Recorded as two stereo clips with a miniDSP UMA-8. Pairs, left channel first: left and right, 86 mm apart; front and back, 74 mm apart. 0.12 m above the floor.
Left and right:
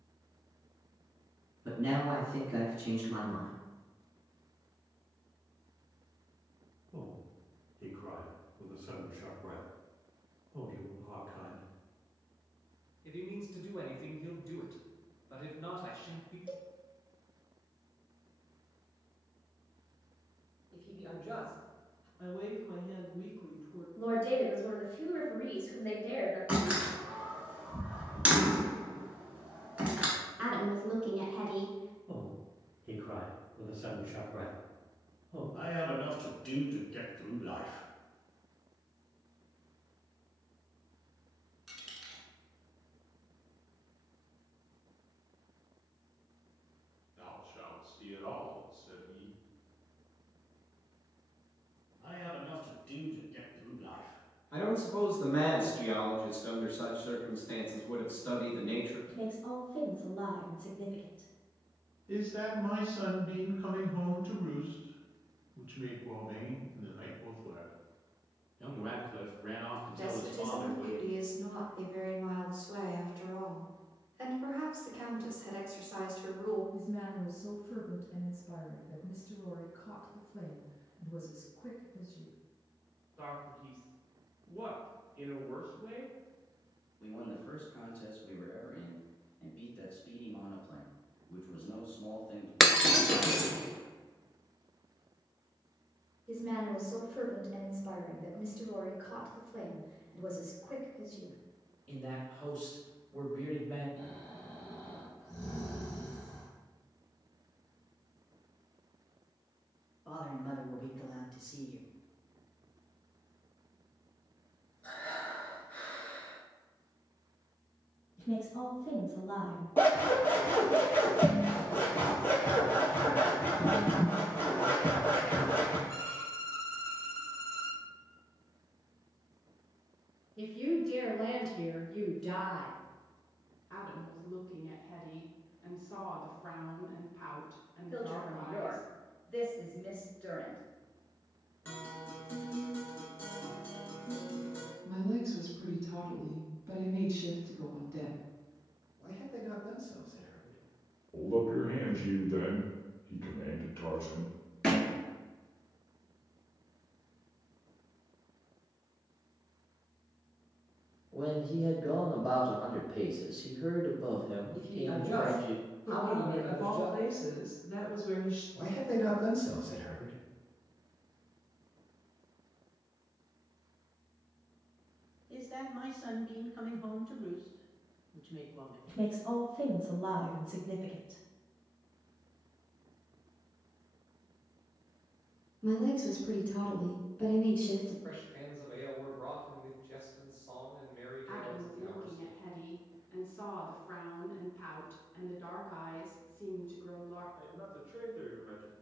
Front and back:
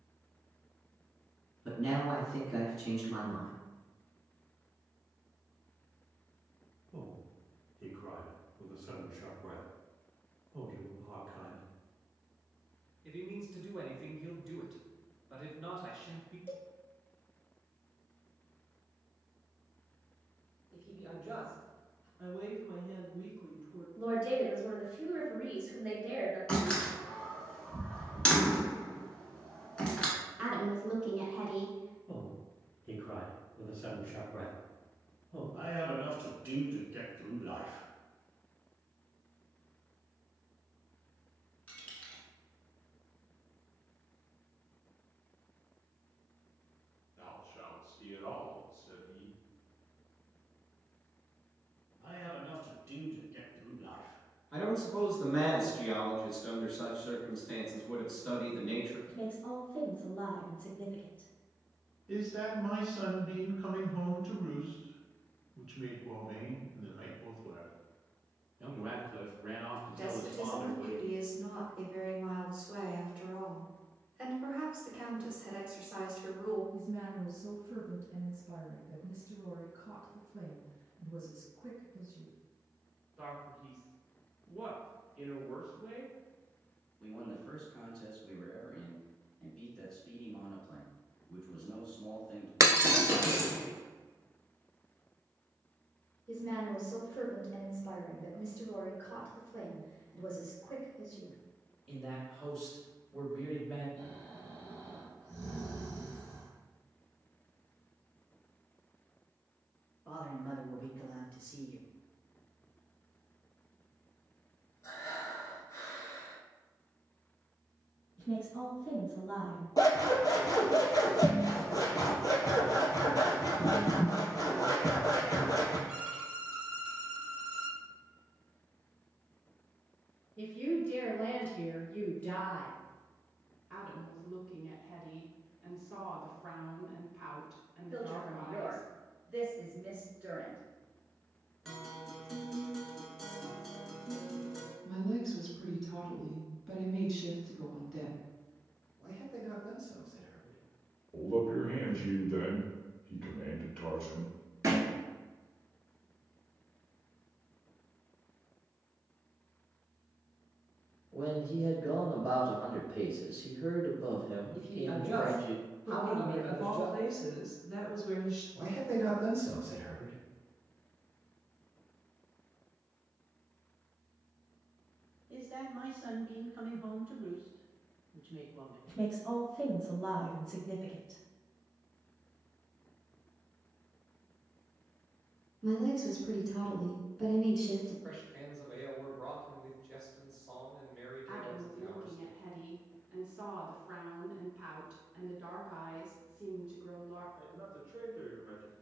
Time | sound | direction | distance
1.6 | a man speaking | 85° right | 1.8 m
6.9 | a man speaking | 100° right | 1.2 m
13.0 | a man speaking | 95° left | 1.2 m
16.5 | a cowbell | 25° right | 0.8 m
20.7 | a man speaking | 155° left | 1.6 m
22.2 | a woman speaking | 140° left | 1.9 m
24.0 | a woman speaking | 120° left | 1.3 m
26.5 | a door slam | 50° right | 0.9 m
30.4 | a woman speaking | 140° right | 1.1 m
32.1 | a man speaking | 40° right | 1.7 m
35.5 | a man speaking | 165° left | 1.1 m
41.7 | a dropped coin | straight ahead | 0.7 m
47.2 | a man speaking | 15° right | 1.5 m
52.0 | a man speaking | 155° left | 1.9 m
54.5 | a man speaking | 80° left | 1.1 m
59.1 | a woman speaking | 35° left | 1.1 m
62.1 | a man speaking | 95° right | 1.2 m
68.6 | a man speaking | straight behind | 1.3 m
69.9 | a woman speaking | 125° right | 1.4 m
76.7 | a woman speaking | 150° left | 1.8 m
83.2 | a man speaking | 105° right | 1.4 m
87.0 | a man speaking | 60° left | 1.3 m
92.6 | breaking glass | straight behind | 0.6 m
96.3 | a woman speaking | 30° right | 1.4 m
101.9 | a man speaking | 65° left | 1.8 m
104.0 | snoring | 60° left | 1.9 m
110.0 | a man speaking | 10° left | 1.7 m
114.8 | breathing | 25° left | 0.6 m
118.2 | a woman speaking | 60° left | 2.0 m
119.8 | scissors | 25° left | 0.6 m
125.9 | a violin | 115° left | 0.6 m
130.4 | a woman speaking | 5° left | 1.4 m
133.7 | a woman speaking | 90° left | 1.1 m
137.9 | a woman speaking | 150° left | 1.2 m
141.7 | a guitar | 80° left | 0.8 m
144.8 | a woman speaking | 90° right | 1.4 m
149.0 | a man speaking | 110° right | 1.5 m
151.1 | a man speaking | 75° left | 1.4 m
154.6 | a thud | 170° left | 0.8 m
161.1 | a man speaking | 165° right | 1.4 m
164.5 | a man speaking | 115° left | 1.3 m
165.9 | a woman speaking | 85° left | 1.4 m
168.6 | a man speaking | 160° left | 1.6 m
175.3 | a man speaking | 165° right | 1.1 m
178.9 | a woman speaking | 70° right | 1.1 m
185.6 | a woman speaking | 95° left | 1.5 m
188.0 | a man speaking | 70° left | 1.6 m
191.3 | a woman speaking | 120° left | 1.2 m
197.3 | a man speaking | 135° right | 1.2 m